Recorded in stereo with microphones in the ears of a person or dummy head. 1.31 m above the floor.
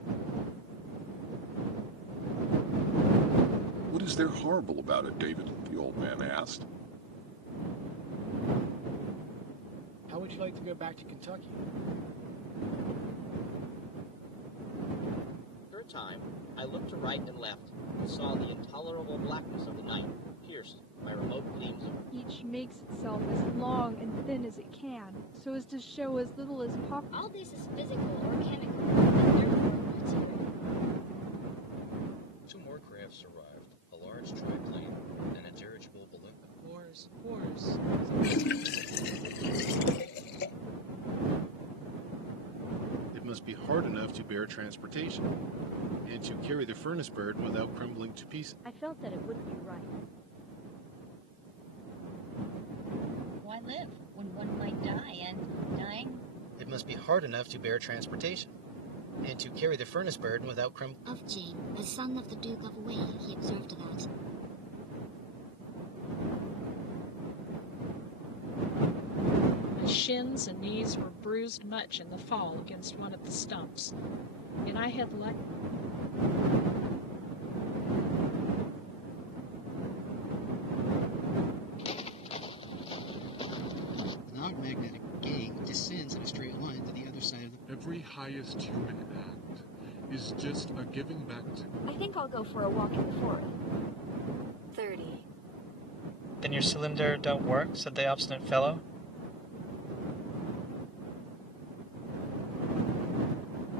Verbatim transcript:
"What is there horrible about it, David?" the old man asked. "How would you like to go back to Kentucky?" For a time, I looked to right and left and saw the intolerable blackness of the night, pierced by remote gleams. Each makes itself as long and thin as it can, so as to show as little as possible. All this is physical or chemical, and therefore material. Two more crafts arrived, a large triplane and a dirigible balloon. Wars, wars. It must be hard enough to bear transportation, and to carry the furnace burden without crumbling to pieces. I felt that it wouldn't be right. Why live when one might die, and dying? It must be hard enough to bear transportation, and to carry the furnace burden without crumbling. Of Jane, the son of the Duke of Wei, he observed that. My shins and knees were bruised much in the fall against one of the stumps, and I had let... non-magnetic gate descends in a straight line to the other side of the... Every highest human act is just a giving back to... I think I'll go for a walk in the forest. Thirty. Then your cylinder don't work, said the obstinate fellow.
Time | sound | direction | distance
3.9 | a man speaking | 65° right (ahead or behind) | ?
10.1 | a man speaking | 35° right (ahead or behind) | ?
15.7 | a man speaking | 25° left (ahead or behind) | ?
22.1 | a woman speaking | 5° left (ahead or behind) | ?
27.1 | a woman speaking | 35° left (ahead or behind) | ?
32.5 | a man speaking | 60° left (ahead or behind) | ?
36.4 | a woman speaking | 60° right (ahead or behind) | ?
38.2 | a splash | 55° left (ahead or behind) | ?
43.1 | a man speaking | 65° right (ahead or behind) | ?
48.6 | a woman speaking | centre (ahead or behind) | ?
53.4 | a woman speaking | 40° right (ahead or behind) | ?
56.6 | a man speaking | 75° right (ahead or behind) | ?
61.1 | a woman speaking | 35° right (ahead or behind) | ?
69.8 | a woman speaking | 55° left (ahead or behind) | ?
81.8 | footsteps | 30° left (ahead or behind) | ?
84.3 | a man speaking | 45° left (ahead or behind) | ?
87.7 | a man speaking | 5° right (ahead or behind) | ?
91.9 | a woman speaking | 30° left (ahead or behind) | ?
94.7 | a woman speaking | 50° right (ahead or behind) | ?
96.4 | a man speaking | 5° right (ahead or behind) | ?